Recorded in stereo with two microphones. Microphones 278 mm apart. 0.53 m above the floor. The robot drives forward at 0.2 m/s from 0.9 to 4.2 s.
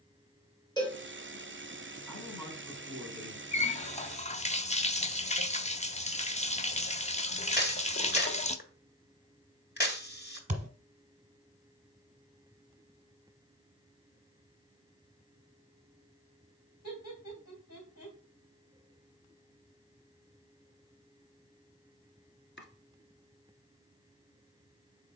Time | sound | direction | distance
0.8 | a cowbell | 15° left (ahead or behind) | 2.5 m
2.1 | a man speaking | 5° right (ahead or behind) | 4.5 m
3.5 | a running tap | 25° left (ahead or behind) | 0.6 m
7.6 | a camera shutter | 35° left (ahead or behind) | 1.4 m
10.5 | a thud | 25° right (ahead or behind) | 1.1 m
16.8 | laughter | 60° left (ahead or behind) | 2.5 m
22.6 | chopping | 40° left (ahead or behind) | 1.3 m